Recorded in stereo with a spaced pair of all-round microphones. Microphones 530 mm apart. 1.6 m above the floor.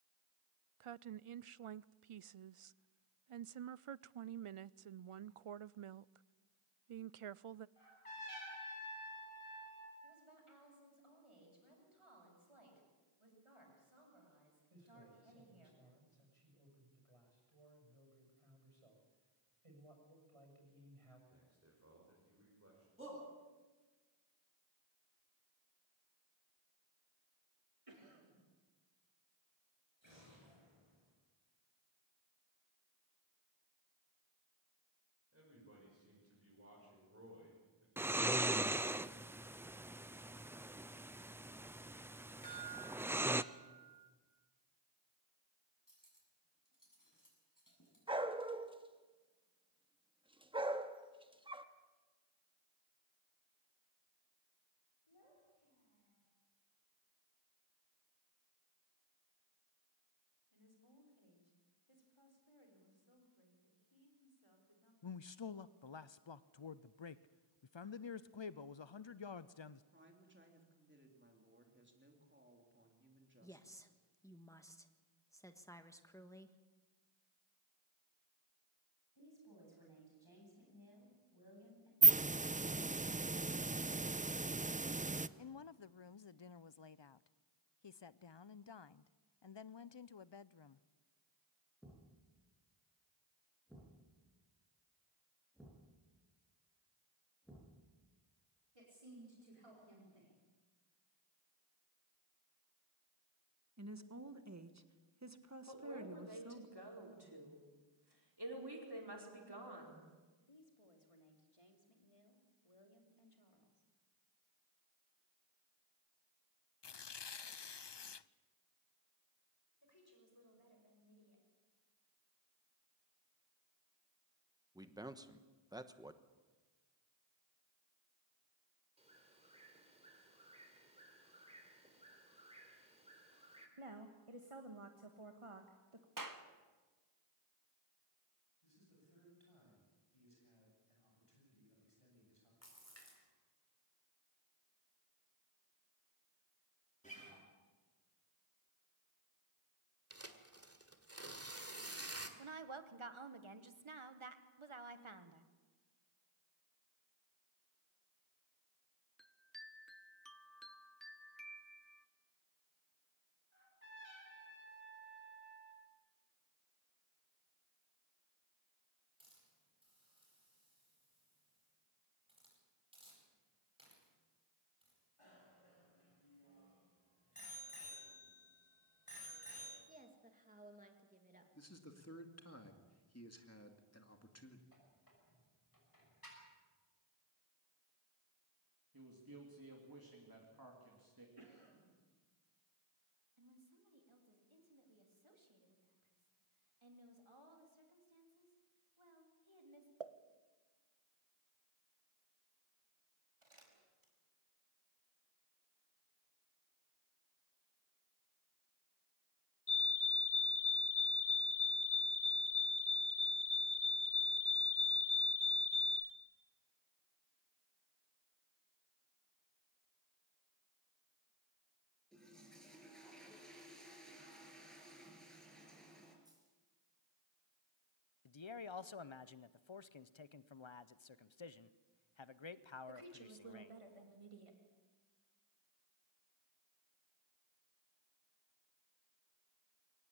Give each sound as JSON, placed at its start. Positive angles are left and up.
{"t": 0.8, "sound": "a woman speaking", "side_deg": -70, "distance_m": 0.5}
{"t": 7.8, "sound": "a trumpet", "side_deg": 80, "distance_m": 8.5}
{"t": 10.0, "sound": "a woman speaking", "side_deg": -70, "distance_m": 8.0}
{"t": 14.7, "sound": "a man speaking", "side_deg": -75, "distance_m": 7.5}
{"t": 21.3, "sound": "a man speaking", "side_deg": -30, "distance_m": 5.5}
{"t": 23.0, "sound": "a shout", "side_deg": -15, "distance_m": 8.0}
{"t": 27.9, "sound": "a cough", "side_deg": -85, "distance_m": 5.0}
{"t": 30.0, "sound": "an explosion", "side_deg": 55, "distance_m": 8.0}
{"t": 35.3, "sound": "a man speaking", "side_deg": -25, "distance_m": 7.0}
{"t": 38.0, "sound": "snoring", "side_deg": -5, "distance_m": 0.5}
{"t": 42.4, "sound": "a chime", "side_deg": 10, "distance_m": 8.0}
{"t": 45.9, "sound": "cutlery clinking", "side_deg": 35, "distance_m": 7.0}
{"t": 48.1, "sound": "a dog barking", "side_deg": -10, "distance_m": 1.0}
{"t": 55.1, "sound": "a child speaking", "side_deg": 85, "distance_m": 5.0}
{"t": 60.5, "sound": "a woman speaking", "side_deg": 70, "distance_m": 4.5}
{"t": 65.0, "sound": "a man speaking", "side_deg": 55, "distance_m": 0.6}
{"t": 69.9, "sound": "a woman speaking", "side_deg": -20, "distance_m": 3.5}
{"t": 73.4, "sound": "a woman speaking", "side_deg": 5, "distance_m": 1.5}
{"t": 79.2, "sound": "a woman speaking", "side_deg": 45, "distance_m": 8.5}
{"t": 82.0, "sound": "a hiss", "side_deg": -15, "distance_m": 0.5}
{"t": 85.4, "sound": "a woman speaking", "side_deg": 55, "distance_m": 0.5}
{"t": 91.8, "sound": "a thud", "side_deg": 0, "distance_m": 8.0}
{"t": 98.8, "sound": "a woman speaking", "side_deg": -85, "distance_m": 5.0}
{"t": 103.8, "sound": "a woman speaking", "side_deg": -30, "distance_m": 1.4}
{"t": 105.7, "sound": "a woman speaking", "side_deg": -45, "distance_m": 4.5}
{"t": 110.5, "sound": "a woman speaking", "side_deg": 80, "distance_m": 3.0}
{"t": 116.8, "sound": "tearing paper", "side_deg": 55, "distance_m": 0.5}
{"t": 119.8, "sound": "a woman speaking", "side_deg": 40, "distance_m": 6.0}
{"t": 124.8, "sound": "a man speaking", "side_deg": -5, "distance_m": 1.1}
{"t": 129.0, "sound": "a bird", "side_deg": -10, "distance_m": 3.0}
{"t": 133.8, "sound": "a woman speaking", "side_deg": -75, "distance_m": 1.6}
{"t": 136.2, "sound": "a clap", "side_deg": -35, "distance_m": 1.6}
{"t": 138.6, "sound": "a man speaking", "side_deg": 80, "distance_m": 9.5}
{"t": 142.6, "sound": "a splash", "side_deg": 30, "distance_m": 4.5}
{"t": 147.0, "sound": "a guitar", "side_deg": 15, "distance_m": 8.5}
{"t": 150.1, "sound": "tearing paper", "side_deg": -25, "distance_m": 1.9}
{"t": 152.4, "sound": "a woman speaking", "side_deg": -65, "distance_m": 1.5}
{"t": 159.2, "sound": "a chime", "side_deg": 0, "distance_m": 0.8}
{"t": 163.5, "sound": "a trumpet", "side_deg": -20, "distance_m": 6.0}
{"t": 169.2, "sound": "a hiss", "side_deg": -10, "distance_m": 10.0}
{"t": 175.2, "sound": "a bicycle bell", "side_deg": 75, "distance_m": 8.0}
{"t": 179.9, "sound": "a woman speaking", "side_deg": -15, "distance_m": 2.5}
{"t": 181.6, "sound": "a man speaking", "side_deg": 30, "distance_m": 2.0}
{"t": 184.7, "sound": "a squeak", "side_deg": 40, "distance_m": 6.0}
{"t": 188.9, "sound": "a man speaking", "side_deg": -40, "distance_m": 3.0}
{"t": 191.4, "sound": "a cough", "side_deg": -75, "distance_m": 4.0}
{"t": 193.4, "sound": "a woman speaking", "side_deg": -60, "distance_m": 3.5}
{"t": 200.0, "sound": "a pop", "side_deg": -80, "distance_m": 1.0}
{"t": 203.4, "sound": "crumpling", "side_deg": -70, "distance_m": 5.5}
{"t": 209.7, "sound": "a fire alarm", "side_deg": 50, "distance_m": 1.5}
{"t": 222.1, "sound": "a toilet flushing", "side_deg": 0, "distance_m": 4.0}
{"t": 226.2, "sound": "a dropped coin", "side_deg": -5, "distance_m": 5.0}
{"t": 228.2, "sound": "a man speaking", "side_deg": 60, "distance_m": 0.7}
{"t": 232.9, "sound": "a woman speaking", "side_deg": -75, "distance_m": 3.0}